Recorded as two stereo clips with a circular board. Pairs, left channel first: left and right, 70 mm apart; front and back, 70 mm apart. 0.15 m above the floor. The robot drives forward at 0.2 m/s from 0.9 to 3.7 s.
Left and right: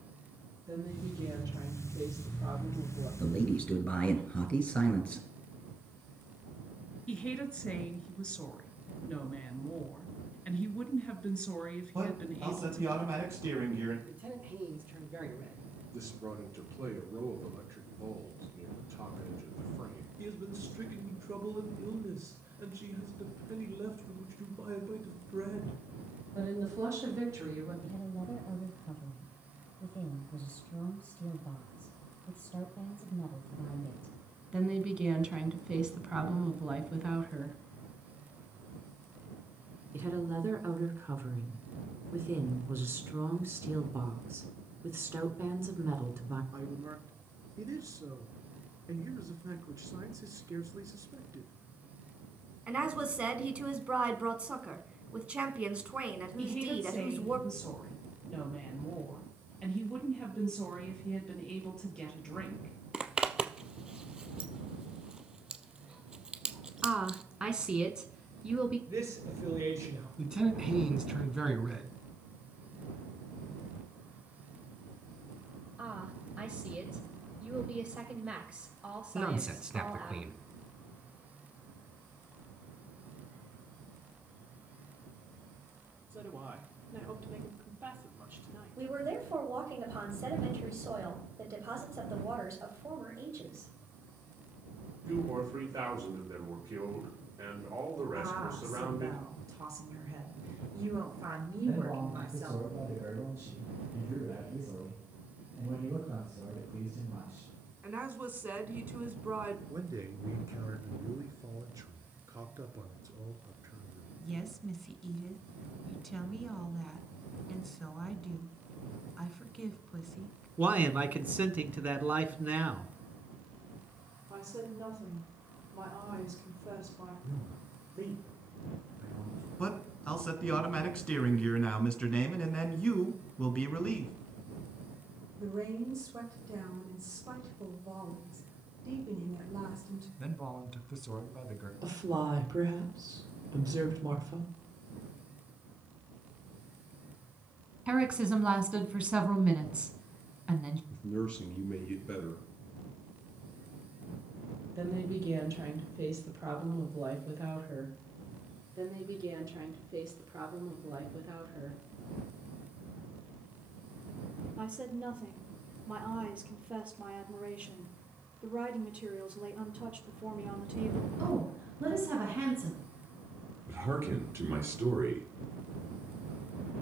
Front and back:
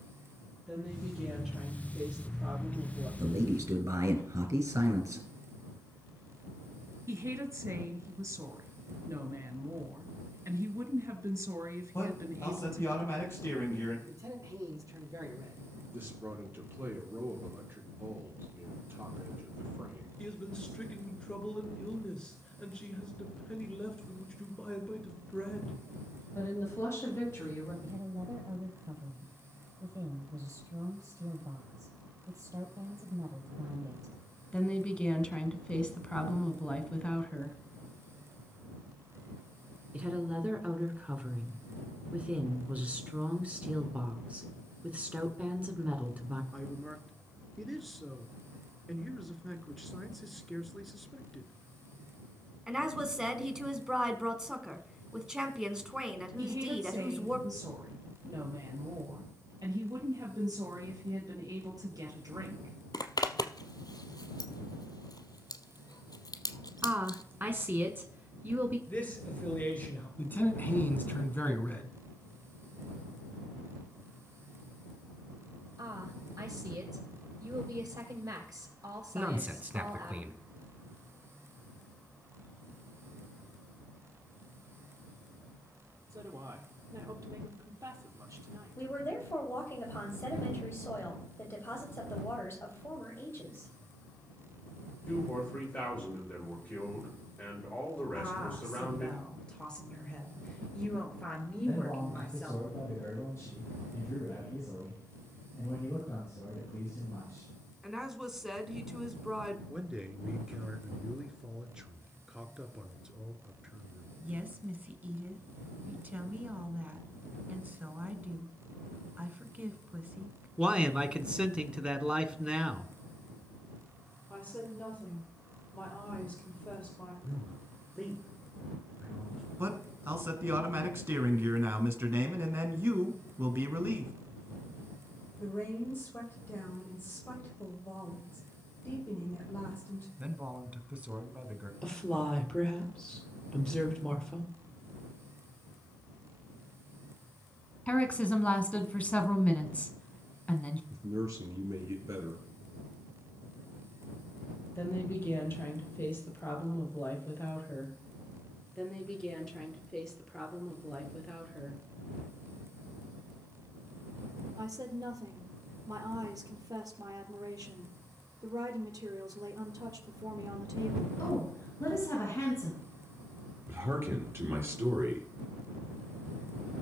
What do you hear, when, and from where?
0.7 s a woman speaking: 90° right, 4.5 m; by 3.1 s 95° right, 4.5 m
3.2 s a man speaking: 155° left, 2.5 m; by 5.3 s 160° left, 2.5 m
7.1 s a woman speaking: 160° left, 1.9 m
11.9 s a man speaking: 45° right, 4.5 m
14.1 s a man speaking: 150° right, 4 m
15.9 s a man speaking: 125° right, 5 m
20.2 s a man speaking: 70° right, 1.9 m
26.4 s a woman speaking: 50° right, 7 m
27.8 s a woman speaking: 155° left, 4.5 m
34.5 s a woman speaking: 40° right, 1.1 m
39.9 s a woman speaking: 120° right, 2 m
46.5 s a man speaking: 90° right, 1.7 m
52.7 s a woman speaking: 115° right, 1.4 m
56.4 s a woman speaking: 165° left, 3 m
62.9 s a zipper: 10° right, 0.8 m
66.8 s a woman speaking: 155° right, 1.1 m
68.9 s a man speaking: 60° right, 3 m
70.2 s a man speaking: 25° right, 1.6 m
75.8 s a woman speaking: 160° right, 6 m
79.1 s a man speaking: 150° right, 1.5 m
86.1 s a woman speaking: 150° right, 4 m
88.8 s a woman speaking: 50° right, 4 m
95.1 s a man speaking: 65° right, 6.5 m
98.2 s a woman speaking: 75° right, 3 m
101.6 s a man speaking: 40° right, 5.5 m
107.8 s a woman speaking: 100° right, 1.5 m
109.7 s a man speaking: 105° right, 1.7 m
114.2 s a woman speaking: 175° left, 1.2 m
120.6 s a man speaking: 120° right, 1.1 m
124.3 s a woman speaking: 65° right, 3.5 m
127.2 s a man speaking: 85° right, 2 m
129.6 s a man speaking: 155° left, 1.9 m
135.4 s a woman speaking: 60° right, 5 m
140.2 s a man speaking: 165° left, 1.1 m
141.8 s a woman speaking: 75° right, 3 m
147.9 s a woman speaking: 40° right, 1.2 m
150.9 s a man speaking: 160° left, 3 m
154.8 s a woman speaking: 55° right, 4.5 m
158.8 s a woman speaking: 80° right, 3.5 m
164.6 s a woman speaking: 160° right, 3 m
171.2 s a woman speaking: 40° right, 5.5 m
173.7 s a man speaking: 135° right, 3.5 m